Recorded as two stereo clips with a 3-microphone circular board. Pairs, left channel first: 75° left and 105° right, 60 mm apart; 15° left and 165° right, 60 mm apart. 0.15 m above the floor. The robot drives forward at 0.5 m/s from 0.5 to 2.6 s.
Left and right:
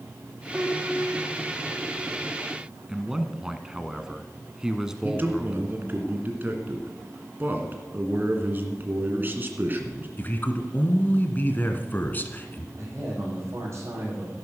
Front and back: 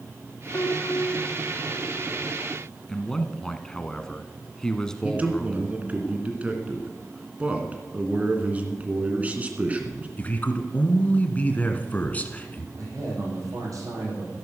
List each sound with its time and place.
0.5 s a piano: 35° right, 5 m; by 2.2 s 40° right, 4.5 m
2.9 s a man speaking: 45° right, 1.0 m
5.0 s a man speaking: 120° right, 2.0 m
10.2 s a man speaking: 55° left, 1.6 m
12.8 s a man speaking: 145° right, 6 m